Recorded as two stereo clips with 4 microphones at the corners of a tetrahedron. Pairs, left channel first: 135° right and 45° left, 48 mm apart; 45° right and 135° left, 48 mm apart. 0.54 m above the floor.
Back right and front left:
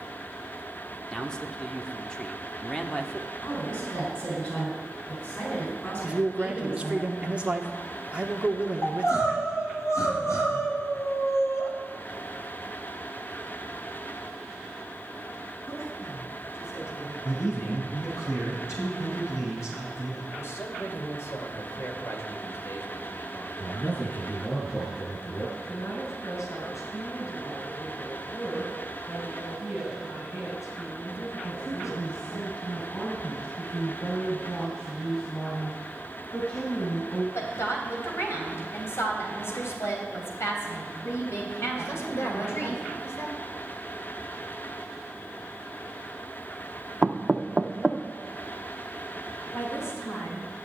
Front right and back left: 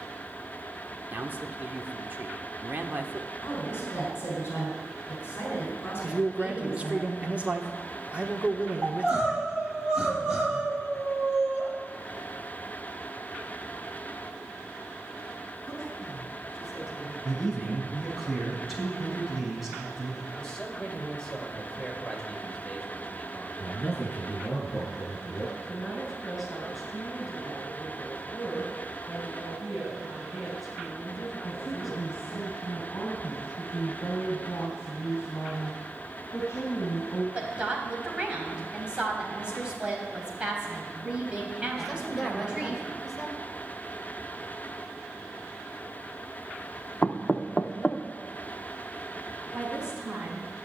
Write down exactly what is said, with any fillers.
Down slipped the youth from the tree and ran by foot. "Oh, listen to that," said the child, excited at the prospect. "If you will grant him his freedom and his life, I will go willingly with you." One evening, we had cleared two hundred leagues of the river. I was celebrating myself at the fair bridesmaid these days. Well, nothing could be more important than the work. The night expressed our extreme delight with the word and the idea of our guests being able to physically set an argument between very blocks and loose water. But Dot looked around and saw that Mister Split was fastening three big hammers in the tree. By this time,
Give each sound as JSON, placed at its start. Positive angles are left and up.
{"t": 1.1, "sound": "a man speaking", "azimuth_deg": 160, "distance_m": 1.1}
{"t": 3.4, "sound": "a woman speaking", "azimuth_deg": -90, "distance_m": 4.5}
{"t": 6.0, "sound": "a man speaking", "azimuth_deg": 95, "distance_m": 1.3}
{"t": 8.8, "sound": "crying", "azimuth_deg": -150, "distance_m": 5.5}
{"t": 15.7, "sound": "a man speaking", "azimuth_deg": -145, "distance_m": 5.0}
{"t": 17.2, "sound": "a man speaking", "azimuth_deg": -140, "distance_m": 5.5}
{"t": 20.4, "sound": "a man speaking", "azimuth_deg": -120, "distance_m": 2.5}
{"t": 23.6, "sound": "a man speaking", "azimuth_deg": -85, "distance_m": 5.5}
{"t": 25.6, "sound": "a woman speaking", "azimuth_deg": -135, "distance_m": 7.5}
{"t": 31.4, "sound": "a woman speaking", "azimuth_deg": -70, "distance_m": 2.5}
{"t": 37.4, "sound": "a woman speaking", "azimuth_deg": -160, "distance_m": 3.5}
{"t": 41.8, "sound": "a woman speaking", "azimuth_deg": -130, "distance_m": 3.0}
{"t": 47.0, "sound": "knocking", "azimuth_deg": -15, "distance_m": 0.6}
{"t": 49.5, "sound": "a woman speaking", "azimuth_deg": -155, "distance_m": 4.0}